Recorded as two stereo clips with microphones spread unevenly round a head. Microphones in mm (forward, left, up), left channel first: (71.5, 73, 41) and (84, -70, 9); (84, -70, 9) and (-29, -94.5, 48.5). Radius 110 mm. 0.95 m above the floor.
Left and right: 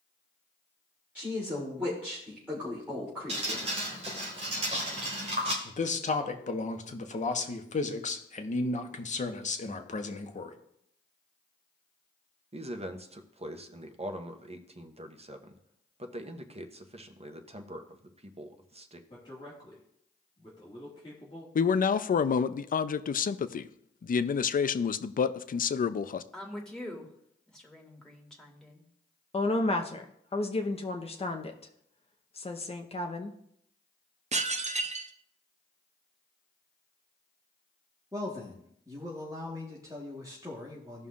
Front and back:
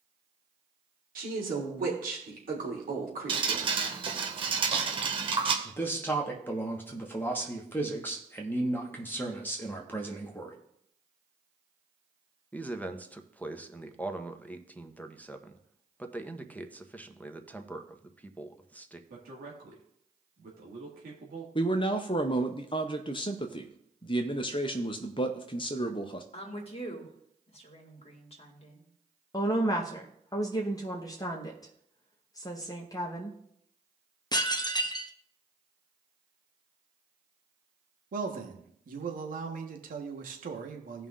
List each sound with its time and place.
1.1 s a woman speaking: 165° right, 3 m
3.3 s dripping: 155° right, 1.0 m
5.7 s a man speaking: 60° left, 1.1 m
12.5 s a man speaking: 55° right, 1.0 m
19.1 s a man speaking: 170° left, 1.8 m
21.6 s a man speaking: 55° left, 0.5 m
26.3 s a woman speaking: 5° left, 1.9 m
29.3 s a woman speaking: 45° left, 0.9 m
34.3 s dishes clattering: 40° right, 0.8 m
38.1 s a man speaking: 160° right, 1.3 m